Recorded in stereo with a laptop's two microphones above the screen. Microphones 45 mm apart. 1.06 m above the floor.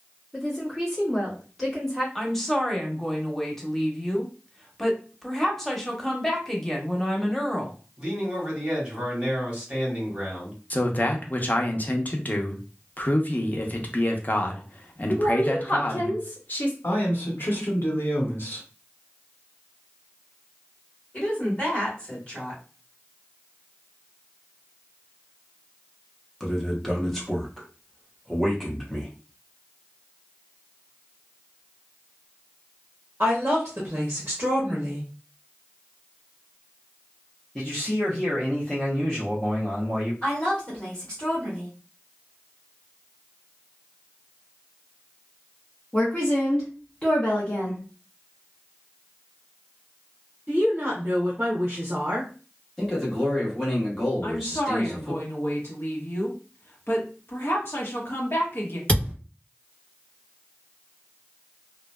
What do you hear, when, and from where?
0.3 s a woman speaking: 5° left (ahead or behind), 1.2 m
2.1 s a woman speaking: 5° left (ahead or behind), 0.8 m
8.0 s a man speaking: 25° right (ahead or behind), 1.5 m
10.7 s a man speaking: 35° left (ahead or behind), 0.6 m
15.1 s a woman speaking: 45° left (ahead or behind), 0.9 m
16.8 s a man speaking: 50° left (ahead or behind), 1.2 m
21.1 s a woman speaking: 25° left (ahead or behind), 1.7 m
26.4 s a man speaking: 5° left (ahead or behind), 0.7 m
33.2 s a woman speaking: 35° right (ahead or behind), 0.7 m
37.5 s a man speaking: 10° left (ahead or behind), 0.6 m
40.2 s a woman speaking: 25° left (ahead or behind), 1.4 m
45.9 s a woman speaking: 25° left (ahead or behind), 0.7 m
50.5 s a woman speaking: 40° right (ahead or behind), 0.6 m
52.8 s a man speaking: centre (ahead or behind), 1.2 m
54.2 s a woman speaking: 55° left (ahead or behind), 0.8 m
58.9 s a thud: 25° left (ahead or behind), 1.8 m